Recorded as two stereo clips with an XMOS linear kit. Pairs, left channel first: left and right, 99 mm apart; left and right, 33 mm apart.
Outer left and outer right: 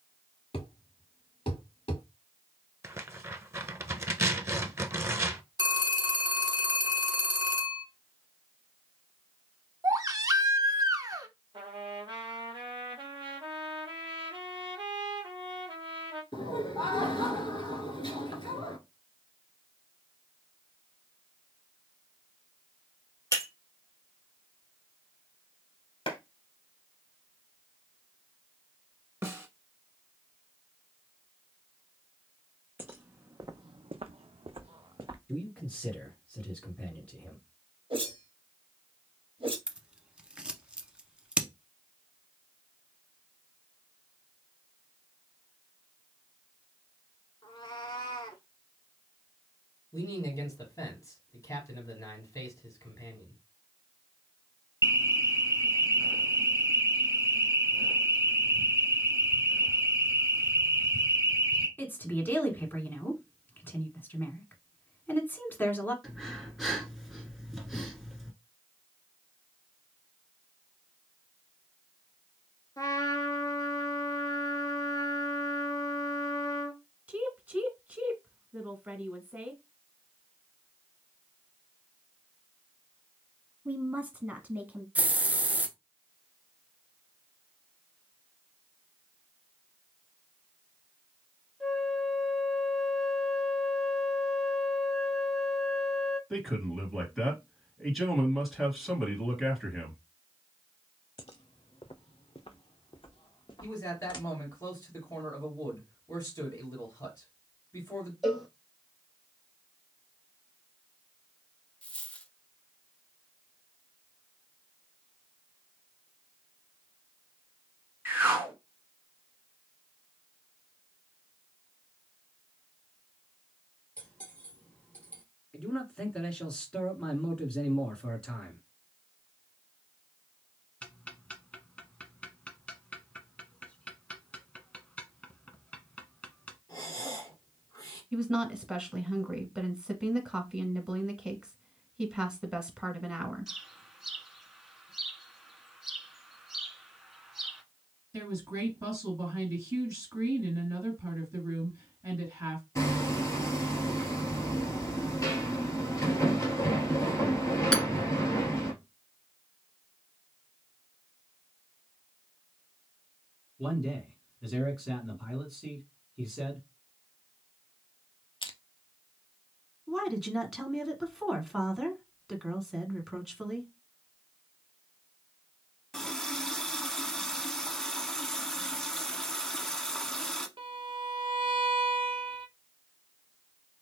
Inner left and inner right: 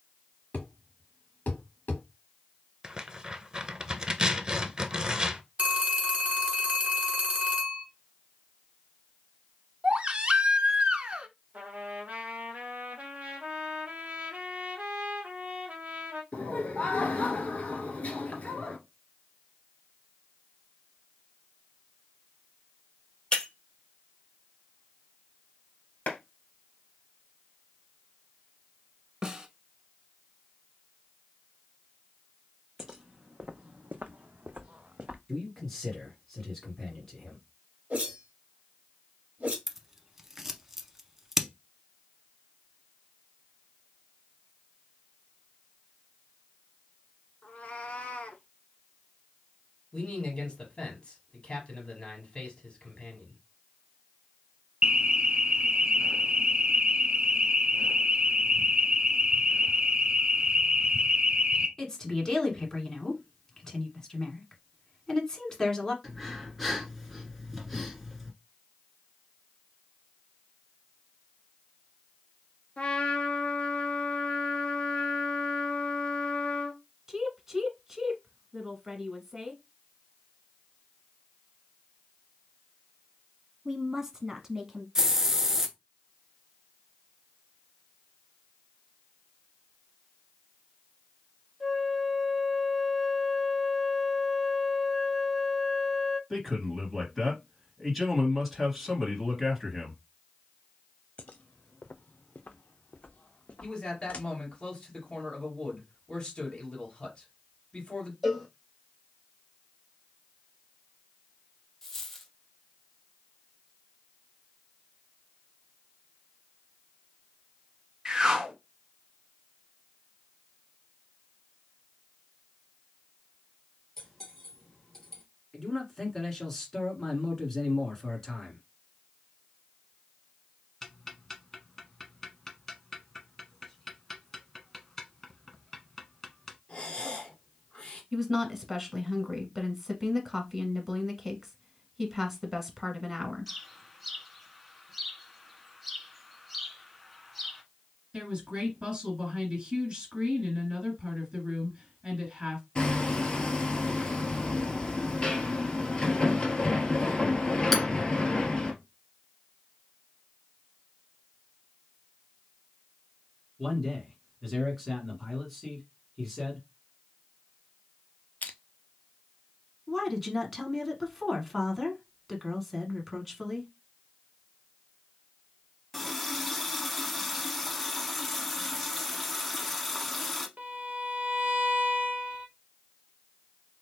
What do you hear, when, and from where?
0.5 s a thud: 80° left, 1.2 m
2.8 s tearing paper: 25° right (ahead or behind), 0.5 m
5.6 s a phone ringing: 40° right (ahead or behind), 1.2 m
9.8 s a baby crying: 35° right (ahead or behind), 0.5 m
11.5 s a trumpet: 55° right (ahead or behind), 1.2 m
16.3 s laughter: 55° left (ahead or behind), 1.9 m
23.3 s breaking glass: 35° left (ahead or behind), 1.7 m
26.1 s a clap: 65° left (ahead or behind), 1.8 m
29.2 s a snare drum: 30° right (ahead or behind), 0.9 m
32.8 s footsteps: 15° right (ahead or behind), 0.9 m; by 35.2 s 45° right (ahead or behind), 0.9 m
35.3 s a man speaking: 15° left (ahead or behind), 1.6 m
37.9 s a whoosh: 60° right (ahead or behind), 1.3 m
39.7 s scissors: 10° right (ahead or behind), 0.7 m
47.4 s a cat meowing: 50° left (ahead or behind), 0.8 m
49.9 s a man speaking: 35° left (ahead or behind), 2.5 m
54.8 s an alarm: 30° right (ahead or behind), 1.5 m
61.8 s a woman speaking: 20° left (ahead or behind), 1.3 m
66.0 s breathing: centre (ahead or behind), 1.3 m
72.8 s a trumpet: 40° left (ahead or behind), 0.8 m
77.1 s a woman speaking: 15° right (ahead or behind), 1.2 m
83.7 s a woman speaking: 20° right (ahead or behind), 1.2 m
85.0 s a hiss: 15° right (ahead or behind), 0.6 m
91.6 s a flute: 5° left (ahead or behind), 0.5 m
96.3 s a man speaking: centre (ahead or behind), 1.8 m
101.2 s footsteps: 55° left (ahead or behind), 0.6 m; by 104.3 s 50° left (ahead or behind), 1.7 m
103.6 s a man speaking: 30° left (ahead or behind), 2.5 m
108.2 s a cowbell: centre (ahead or behind), 0.9 m
111.8 s a dropped coin: 10° left (ahead or behind), 0.7 m
118.0 s a whoosh: 20° right (ahead or behind), 1.3 m
124.0 s cutlery clinking: 15° left (ahead or behind), 1.7 m
125.5 s a man speaking: 10° left (ahead or behind), 1.5 m
130.8 s ticking: 15° left (ahead or behind), 1.1 m
136.7 s breathing: 35° left (ahead or behind), 1.6 m
138.1 s a woman speaking: 10° right (ahead or behind), 1.0 m
143.5 s a bird: 5° right (ahead or behind), 0.8 m
148.1 s a woman speaking: 30° right (ahead or behind), 2.5 m
152.8 s hammering: 30° left (ahead or behind), 1.3 m
157.7 s hammering: 5° left (ahead or behind), 1.1 m
163.6 s a man speaking: centre (ahead or behind), 1.4 m
168.4 s crushing: 60° left (ahead or behind), 0.5 m
169.9 s a woman speaking: 5° right (ahead or behind), 1.0 m
175.9 s a running tap: 5° left (ahead or behind), 0.7 m
180.6 s a violin: 55° right (ahead or behind), 0.5 m